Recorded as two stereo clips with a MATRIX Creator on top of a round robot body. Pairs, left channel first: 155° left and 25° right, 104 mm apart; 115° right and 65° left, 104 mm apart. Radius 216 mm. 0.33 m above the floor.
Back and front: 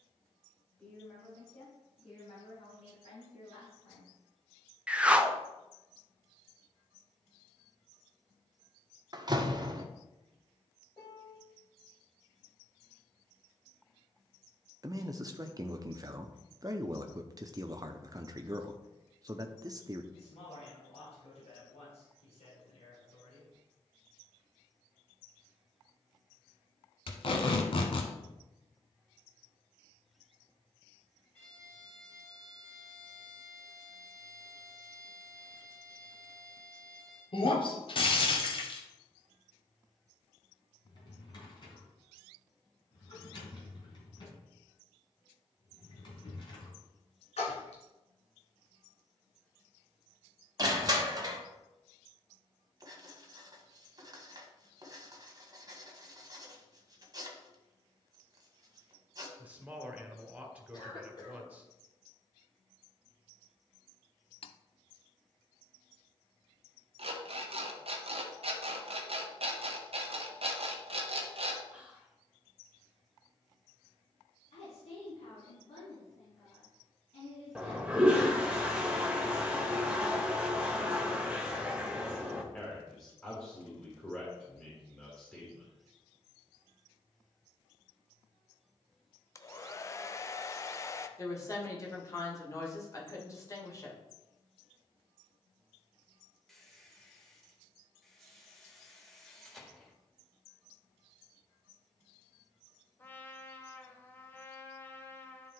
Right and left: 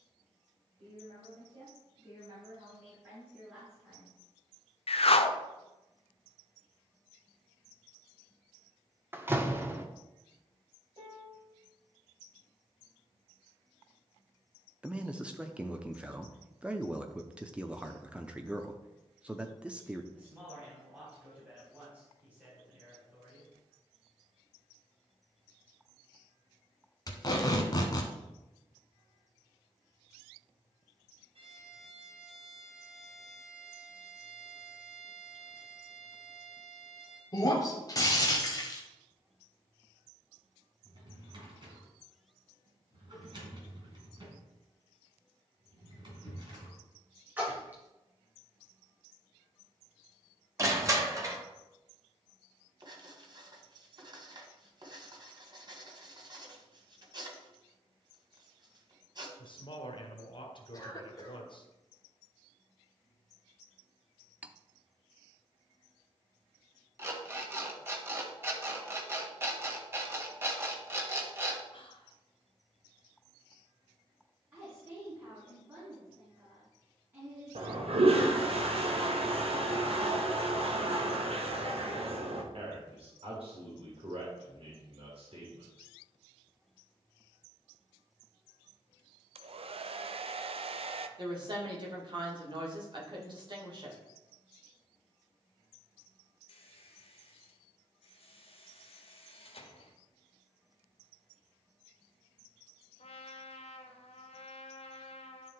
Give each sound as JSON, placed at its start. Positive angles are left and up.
{"t": 0.8, "sound": "a woman speaking", "azimuth_deg": 90, "distance_m": 3.0}
{"t": 4.9, "sound": "a whoosh", "azimuth_deg": -100, "distance_m": 0.8}
{"t": 9.1, "sound": "a door slam", "azimuth_deg": 5, "distance_m": 1.2}
{"t": 11.0, "sound": "a piano", "azimuth_deg": 90, "distance_m": 3.0}
{"t": 14.8, "sound": "a man speaking", "azimuth_deg": -5, "distance_m": 0.9}
{"t": 20.1, "sound": "a man speaking", "azimuth_deg": 140, "distance_m": 4.0}
{"t": 27.1, "sound": "tape being pulled", "azimuth_deg": -165, "distance_m": 1.1}
{"t": 31.4, "sound": "a violin", "azimuth_deg": 80, "distance_m": 3.0}
{"t": 37.3, "sound": "breaking glass", "azimuth_deg": -170, "distance_m": 1.6}
{"t": 40.9, "sound": "a drawer", "azimuth_deg": 110, "distance_m": 3.0}
{"t": 47.4, "sound": "a splash", "azimuth_deg": 140, "distance_m": 2.5}
{"t": 50.6, "sound": "crushing", "azimuth_deg": 15, "distance_m": 2.0}
{"t": 52.8, "sound": "writing", "azimuth_deg": 25, "distance_m": 2.0}
{"t": 59.4, "sound": "a man speaking", "azimuth_deg": -95, "distance_m": 1.9}
{"t": 60.7, "sound": "a cough", "azimuth_deg": -160, "distance_m": 2.5}
{"t": 64.4, "sound": "cutlery clinking", "azimuth_deg": 140, "distance_m": 0.6}
{"t": 67.0, "sound": "an alarm clock", "azimuth_deg": 0, "distance_m": 1.4}
{"t": 71.7, "sound": "whispering", "azimuth_deg": -100, "distance_m": 2.0}
{"t": 74.5, "sound": "a woman speaking", "azimuth_deg": 135, "distance_m": 4.5}
{"t": 77.5, "sound": "a toilet flushing", "azimuth_deg": 55, "distance_m": 1.6}
{"t": 82.5, "sound": "a man speaking", "azimuth_deg": 85, "distance_m": 3.0}
{"t": 89.3, "sound": "a hair dryer", "azimuth_deg": 95, "distance_m": 0.5}
{"t": 91.2, "sound": "a woman speaking", "azimuth_deg": 100, "distance_m": 2.5}
{"t": 96.5, "sound": "a squeak", "azimuth_deg": -115, "distance_m": 1.7}
{"t": 103.0, "sound": "a trumpet", "azimuth_deg": -130, "distance_m": 1.0}